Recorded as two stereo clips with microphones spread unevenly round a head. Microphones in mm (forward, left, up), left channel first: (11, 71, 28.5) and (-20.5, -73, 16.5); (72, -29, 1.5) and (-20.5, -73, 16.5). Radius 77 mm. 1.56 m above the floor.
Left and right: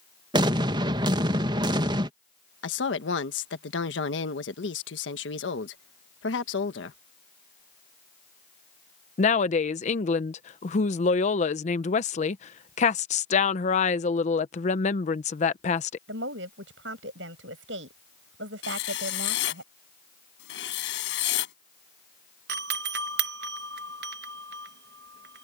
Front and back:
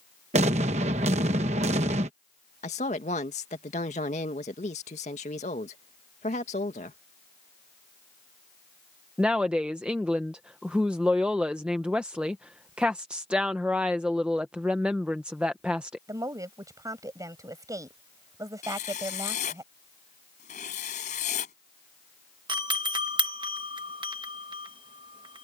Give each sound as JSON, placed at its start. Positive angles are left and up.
{"t": 0.3, "sound": "an explosion", "azimuth_deg": -165}
{"t": 2.6, "sound": "a woman speaking", "azimuth_deg": 70}
{"t": 9.2, "sound": "a woman speaking", "azimuth_deg": 125}
{"t": 16.1, "sound": "a woman speaking", "azimuth_deg": -100}
{"t": 18.6, "sound": "writing", "azimuth_deg": 70}
{"t": 22.5, "sound": "a doorbell", "azimuth_deg": -115}